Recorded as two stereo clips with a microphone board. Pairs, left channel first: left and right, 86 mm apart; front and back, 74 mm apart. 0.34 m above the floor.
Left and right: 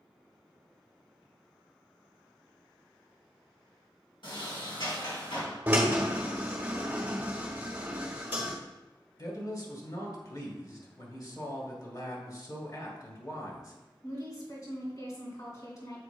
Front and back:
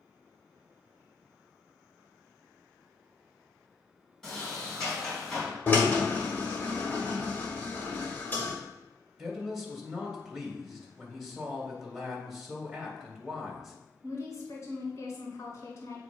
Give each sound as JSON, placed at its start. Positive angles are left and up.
{"t": 4.2, "sound": "a sliding door", "azimuth_deg": 80, "distance_m": 3.5}
{"t": 5.7, "sound": "a drill", "azimuth_deg": -35, "distance_m": 1.7}
{"t": 9.2, "sound": "a man speaking", "azimuth_deg": 95, "distance_m": 1.9}
{"t": 14.0, "sound": "a woman speaking", "azimuth_deg": 45, "distance_m": 2.5}